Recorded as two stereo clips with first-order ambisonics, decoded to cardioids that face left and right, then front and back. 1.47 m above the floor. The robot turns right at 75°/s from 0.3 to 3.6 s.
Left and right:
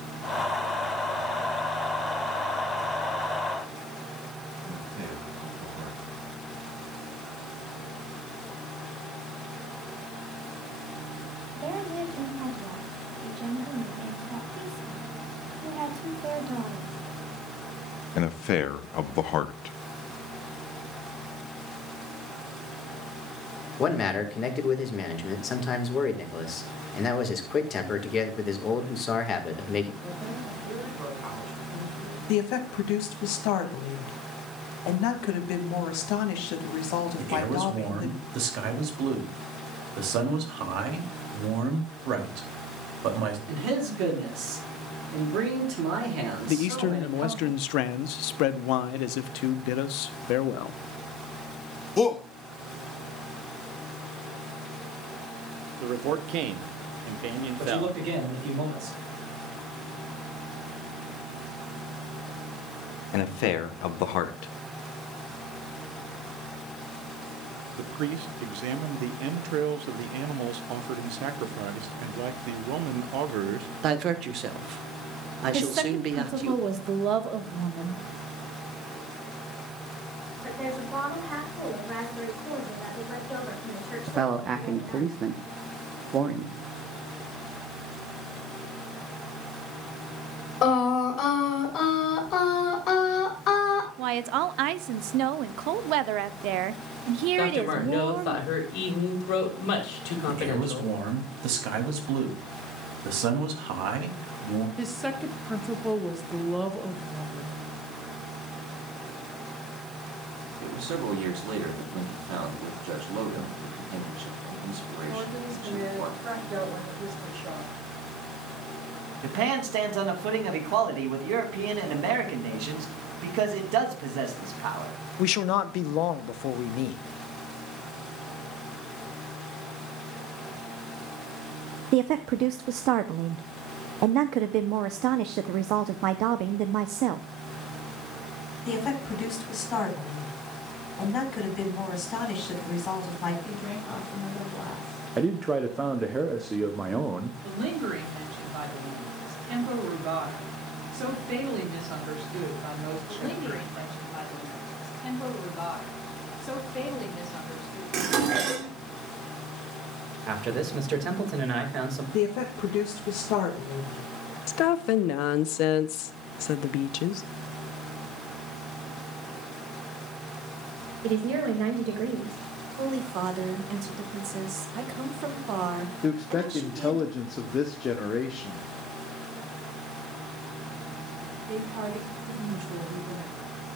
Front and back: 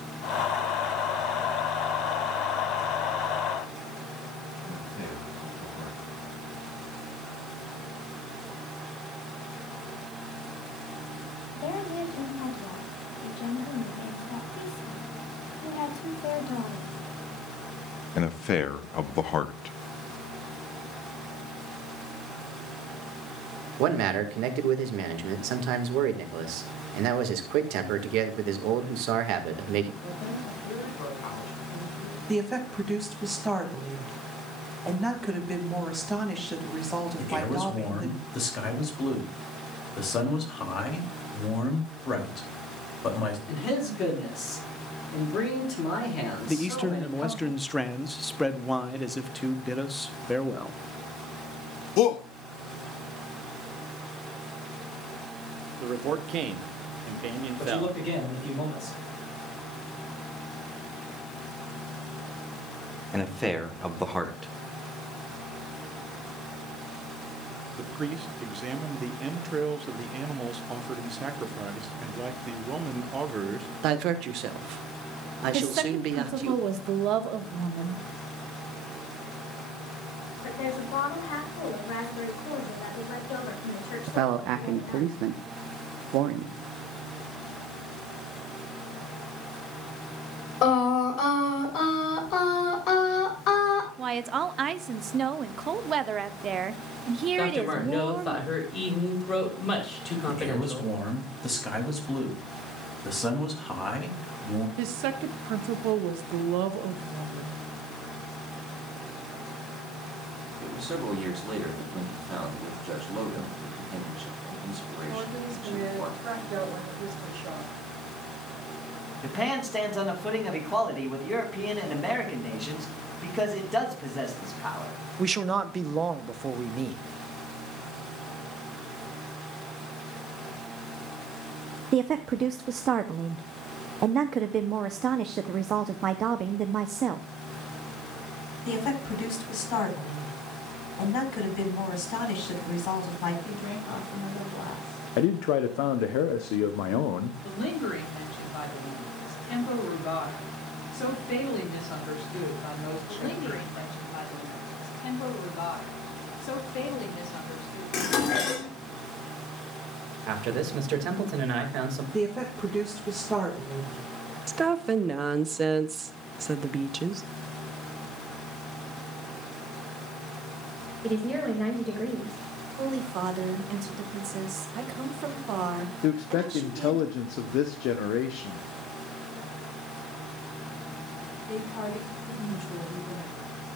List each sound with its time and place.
4.6 s a man speaking: 50° right, 6 m
11.6 s a woman speaking: 35° right, 2.5 m
18.1 s a man speaking: 55° left, 0.6 m
23.8 s a man speaking: 155° left, 1.5 m
30.0 s a woman speaking: 15° right, 5.5 m
32.3 s a woman speaking: 95° left, 2.0 m
37.2 s a man speaking: 60° right, 2.5 m
43.5 s a man speaking: 55° right, 4 m
46.5 s a man speaking: 85° left, 0.7 m
52.0 s a shout: 20° left, 0.6 m
55.8 s a man speaking: 130° right, 1.0 m
57.6 s a man speaking: 55° right, 5.5 m
63.1 s a man speaking: 90° left, 1.1 m
67.8 s a man speaking: 110° right, 1.0 m
73.8 s a man speaking: 140° right, 1.1 m
75.5 s a woman speaking: 140° right, 1.3 m
80.4 s a woman speaking: 10° right, 5 m
84.1 s a man speaking: 150° right, 0.8 m
90.6 s singing: 40° left, 3.5 m
94.0 s a woman speaking: 120° right, 0.6 m
97.4 s a man speaking: 70° left, 3.5 m
100.3 s a man speaking: 80° right, 2.5 m
104.8 s a woman speaking: 175° right, 1.2 m
110.6 s a man speaking: 95° right, 4 m
115.1 s a woman speaking: 140° right, 3 m
119.2 s a man speaking: 85° right, 2.5 m
125.2 s a man speaking: 115° left, 0.7 m
131.9 s a woman speaking: 125° right, 0.5 m
138.7 s a woman speaking: 30° left, 4.5 m
143.4 s a woman speaking: 10° left, 7 m
145.2 s a man speaking: 10° right, 0.7 m
147.4 s a woman speaking: 50° right, 7.5 m
153.1 s a woman speaking: 10° left, 3 m
157.9 s dishes clattering: 45° right, 2.5 m
160.3 s a man speaking: 140° right, 1.9 m
162.1 s a woman speaking: 100° left, 1.7 m
164.5 s a woman speaking: 110° left, 0.6 m
171.0 s a woman speaking: 90° right, 1.9 m
172.8 s a woman speaking: 135° right, 1.7 m
176.0 s a man speaking: 25° left, 0.8 m
181.5 s a woman speaking: 60° right, 4 m